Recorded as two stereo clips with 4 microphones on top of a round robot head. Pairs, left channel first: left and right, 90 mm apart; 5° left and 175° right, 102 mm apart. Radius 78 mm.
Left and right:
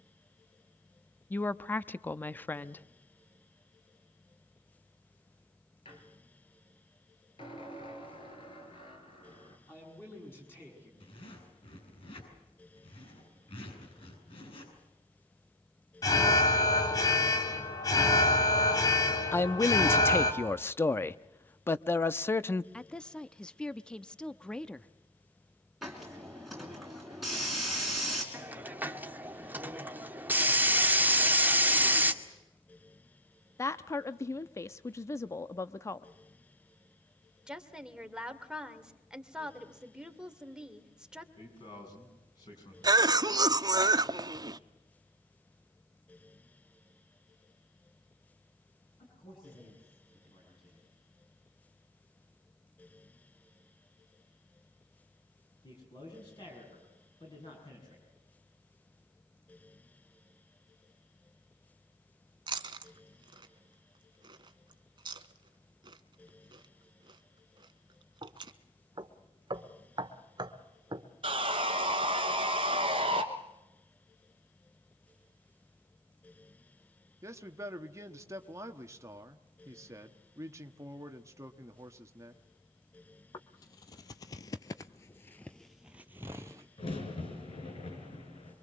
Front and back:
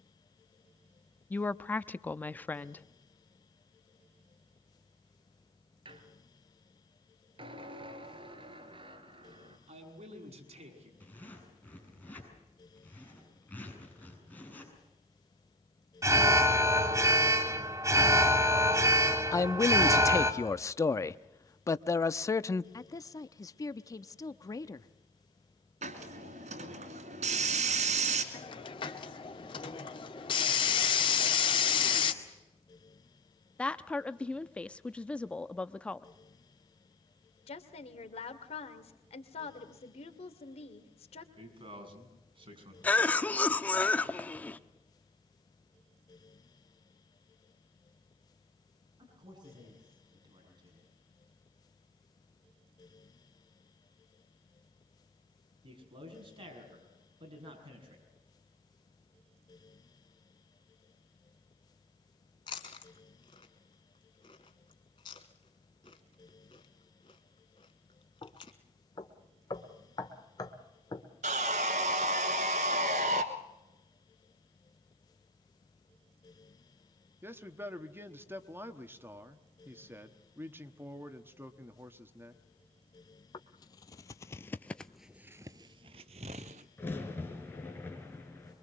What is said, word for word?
You are practical, my friend. I am willing to take you. I am willing to take your story, but there are certain... At this sight, his fear became still greater. That part of the human face which was visible above the collar. Just then he heard loud cries, and saw that it was the beautiful Zali struck... eight thousand six hundred. Of course it is, the explosion staggered her, but did not penetrate. Guess we'd better begin to step lively, Star, he said, reaching forward and stroking the horse's neck.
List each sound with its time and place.
1.3 s a woman speaking: 55° left, 0.6 m
5.8 s a squeak: 145° left, 2.5 m
9.7 s a man speaking: 165° left, 6.5 m
11.0 s a zipper: 75° left, 8 m
16.0 s an alarm: 130° left, 2.5 m
19.3 s a man speaking: 45° left, 0.6 m
22.7 s a woman speaking: 15° left, 0.8 m
25.8 s a hiss: straight behind, 2.5 m
28.3 s a hiss: 25° right, 2 m
33.6 s a woman speaking: 75° left, 0.6 m
37.5 s a woman speaking: 10° right, 2.5 m
41.4 s a man speaking: 145° left, 7 m
42.8 s a cough: 70° right, 0.9 m
49.0 s a man speaking: 140° left, 6.5 m
55.6 s a man speaking: 145° left, 5.5 m
62.5 s chewing: 55° right, 1.2 m
68.2 s knocking: 55° right, 1.4 m
71.2 s sawing: 145° right, 1.2 m
77.2 s a man speaking: 125° right, 1.1 m
83.3 s footsteps: 45° left, 1.3 m; by 86.7 s 160° right, 1.1 m
86.8 s a crack: 70° left, 5.5 m